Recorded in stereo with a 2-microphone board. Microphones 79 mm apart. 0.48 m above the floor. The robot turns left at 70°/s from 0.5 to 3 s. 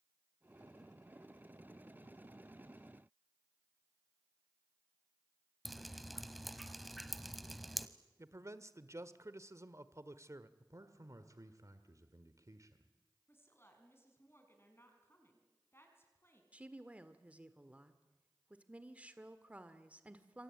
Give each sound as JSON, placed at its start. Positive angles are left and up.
{"t": 5.7, "sound": "dripping", "side_deg": 0, "distance_m": 1.1}
{"t": 8.2, "sound": "a man speaking", "side_deg": -40, "distance_m": 1.4}
{"t": 10.6, "sound": "a man speaking", "side_deg": -45, "distance_m": 1.9}
{"t": 13.3, "sound": "a woman speaking", "side_deg": 30, "distance_m": 5.5}
{"t": 16.5, "sound": "a woman speaking", "side_deg": -20, "distance_m": 1.7}